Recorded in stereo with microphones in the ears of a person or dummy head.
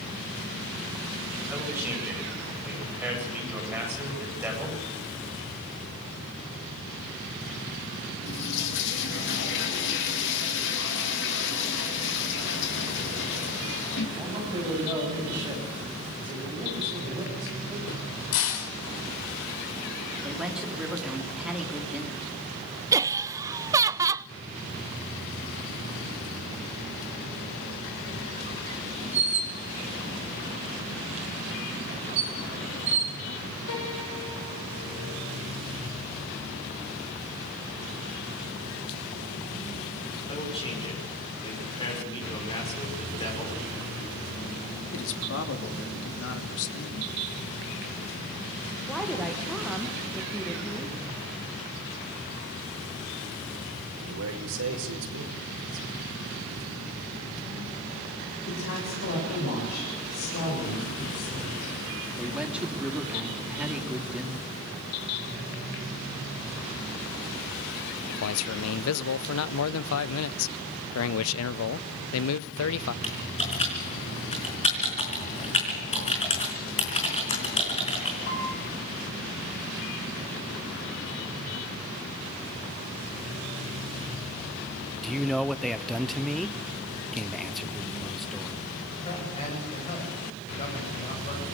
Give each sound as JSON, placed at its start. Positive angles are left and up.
{"t": 1.5, "sound": "a man speaking", "side_deg": -10, "distance_m": 9.0}
{"t": 8.3, "sound": "a toilet flushing", "side_deg": 65, "distance_m": 3.0}
{"t": 14.2, "sound": "a man speaking", "side_deg": -20, "distance_m": 9.0}
{"t": 17.9, "sound": "a crack", "side_deg": 75, "distance_m": 4.0}
{"t": 20.2, "sound": "a woman speaking", "side_deg": -5, "distance_m": 3.5}
{"t": 22.9, "sound": "laughter", "side_deg": -15, "distance_m": 0.5}
{"t": 27.9, "sound": "a squeak", "side_deg": -40, "distance_m": 3.0}
{"t": 33.7, "sound": "a piano", "side_deg": 65, "distance_m": 8.5}
{"t": 40.3, "sound": "a man speaking", "side_deg": 25, "distance_m": 7.0}
{"t": 44.9, "sound": "a man speaking", "side_deg": 70, "distance_m": 3.0}
{"t": 48.9, "sound": "a woman speaking", "side_deg": 0, "distance_m": 2.0}
{"t": 54.0, "sound": "a man speaking", "side_deg": -80, "distance_m": 5.0}
{"t": 58.5, "sound": "a woman speaking", "side_deg": 60, "distance_m": 8.0}
{"t": 62.2, "sound": "a woman speaking", "side_deg": -5, "distance_m": 4.0}
{"t": 68.1, "sound": "a man speaking", "side_deg": 80, "distance_m": 0.7}
{"t": 73.0, "sound": "typing on a keyboard", "side_deg": 30, "distance_m": 4.0}
{"t": 78.3, "sound": "a piano", "side_deg": 50, "distance_m": 9.5}
{"t": 85.0, "sound": "a man speaking", "side_deg": 0, "distance_m": 0.8}
{"t": 89.0, "sound": "a man speaking", "side_deg": 30, "distance_m": 9.5}